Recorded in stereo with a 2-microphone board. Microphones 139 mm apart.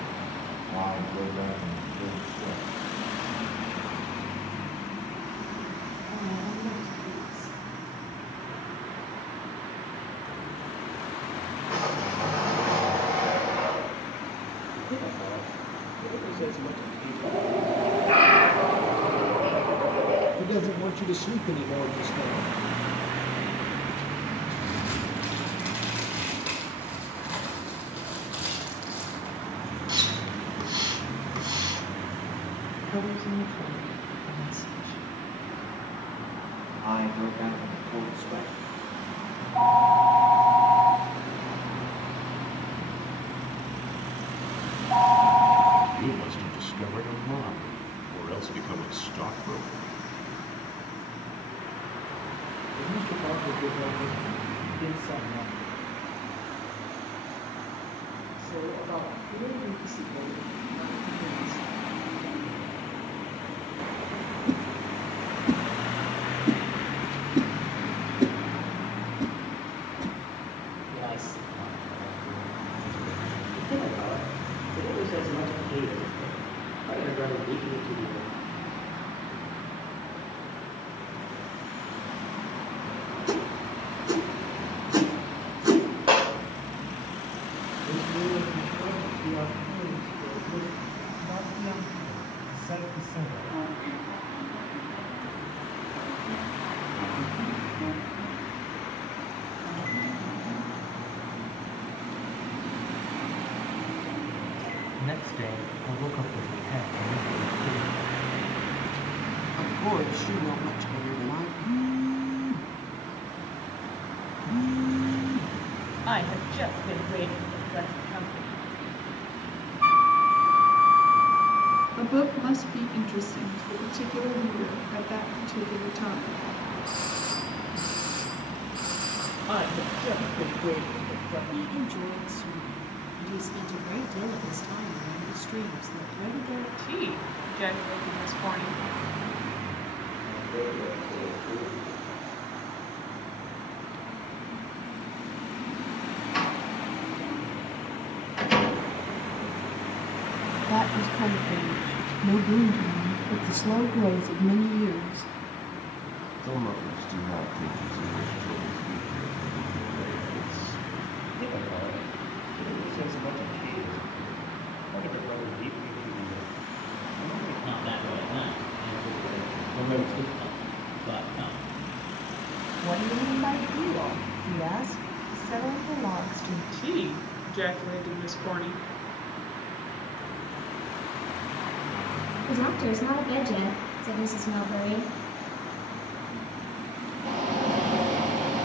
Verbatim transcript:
Wow, go back and go sweat. He doesn't want you to sleep anymore just now. Colors in the color pronunciation. I go back in a cold sweat. You must have discovered a mine, or else become a stockbroker. Did Mister Parker get that with me? He did something like that. So about four weeks ago, as much pain as it could. I thought I'd rather leave me to the old. This way of employment, we are poised for admission. It's not the employment, it's self-assembly. Next day, I woke up with my head immediately clear. Of course, you know much better than I. I have just been waiting for pleasant company. A book must be interesting to the particular reader at that particular time. I have just been waiting for pleasant. He enjoyed swimming, and he spent a great deal of his time along the streams that threaded their... Gee, Jack looking this corny. I'm afraid what you say is true, good friend. That was cold age. No boomtown, but the slow growth of many years. Some mothers do not think it's so much trouble to be careful when they lay eggs. Yeah, Carl. It was as much a cave as it could. Part of it rather deeply into the earth. And only... Not that way at night, answered Ray. The road's difficult, but come. What do you mean by deal? He asked, settling the logs to... Gee, ejaculated Miss Corny. The doctor's not a bed yet, said Missus Melbury.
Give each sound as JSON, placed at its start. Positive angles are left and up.
{"t": 0.7, "sound": "a man speaking", "side_deg": -55, "distance_m": 8.5}
{"t": 6.1, "sound": "a woman speaking", "side_deg": -65, "distance_m": 5.0}
{"t": 11.7, "sound": "sawing", "side_deg": -20, "distance_m": 10.0}
{"t": 14.8, "sound": "a man speaking", "side_deg": 45, "distance_m": 4.0}
{"t": 17.2, "sound": "a bird", "side_deg": -45, "distance_m": 3.0}
{"t": 20.4, "sound": "a man speaking", "side_deg": 50, "distance_m": 3.0}
{"t": 24.5, "sound": "a crack", "side_deg": -10, "distance_m": 7.5}
{"t": 29.9, "sound": "a splash", "side_deg": -35, "distance_m": 1.8}
{"t": 32.9, "sound": "a woman speaking", "side_deg": 15, "distance_m": 3.5}
{"t": 36.8, "sound": "a man speaking", "side_deg": -55, "distance_m": 5.5}
{"t": 39.4, "sound": "a phone ringing", "side_deg": -10, "distance_m": 9.5}
{"t": 45.9, "sound": "a man speaking", "side_deg": -5, "distance_m": 1.5}
{"t": 52.8, "sound": "a man speaking", "side_deg": -50, "distance_m": 4.5}
{"t": 58.4, "sound": "a woman speaking", "side_deg": -75, "distance_m": 5.0}
{"t": 64.5, "sound": "a whoosh", "side_deg": -30, "distance_m": 0.8}
{"t": 70.9, "sound": "a man speaking", "side_deg": -35, "distance_m": 7.0}
{"t": 73.6, "sound": "a man speaking", "side_deg": 5, "distance_m": 6.0}
{"t": 83.3, "sound": "a whoosh", "side_deg": -30, "distance_m": 2.5}
{"t": 86.1, "sound": "breaking glass", "side_deg": -40, "distance_m": 8.5}
{"t": 87.8, "sound": "a man speaking", "side_deg": -35, "distance_m": 8.5}
{"t": 91.2, "sound": "a man speaking", "side_deg": -35, "distance_m": 7.5}
{"t": 93.5, "sound": "a squeak", "side_deg": -25, "distance_m": 8.5}
{"t": 99.7, "sound": "a microwave", "side_deg": -75, "distance_m": 3.0}
{"t": 105.0, "sound": "a man speaking", "side_deg": 15, "distance_m": 1.3}
{"t": 109.6, "sound": "a woman speaking", "side_deg": 25, "distance_m": 1.3}
{"t": 111.6, "sound": "a phone buzzing", "side_deg": 50, "distance_m": 2.5}
{"t": 116.1, "sound": "a woman speaking", "side_deg": 10, "distance_m": 1.3}
{"t": 119.8, "sound": "a flute", "side_deg": -15, "distance_m": 1.9}
{"t": 122.0, "sound": "a woman speaking", "side_deg": 0, "distance_m": 2.0}
{"t": 126.8, "sound": "a doorbell", "side_deg": 35, "distance_m": 4.5}
{"t": 129.5, "sound": "a woman speaking", "side_deg": -20, "distance_m": 4.5}
{"t": 131.5, "sound": "a woman speaking", "side_deg": -50, "distance_m": 1.5}
{"t": 136.8, "sound": "a woman speaking", "side_deg": 10, "distance_m": 1.1}
{"t": 140.2, "sound": "a man speaking", "side_deg": -15, "distance_m": 10.0}
{"t": 146.3, "sound": "a door slam", "side_deg": 0, "distance_m": 3.5}
{"t": 150.7, "sound": "a woman speaking", "side_deg": 15, "distance_m": 1.0}
{"t": 156.4, "sound": "a man speaking", "side_deg": 15, "distance_m": 1.0}
{"t": 161.2, "sound": "a man speaking", "side_deg": 60, "distance_m": 5.0}
{"t": 167.6, "sound": "a man speaking", "side_deg": -50, "distance_m": 6.0}
{"t": 172.8, "sound": "a woman speaking", "side_deg": -15, "distance_m": 1.5}
{"t": 176.7, "sound": "a woman speaking", "side_deg": 0, "distance_m": 2.5}
{"t": 182.5, "sound": "a woman speaking", "side_deg": 40, "distance_m": 2.5}
{"t": 187.2, "sound": "a shout", "side_deg": -75, "distance_m": 6.0}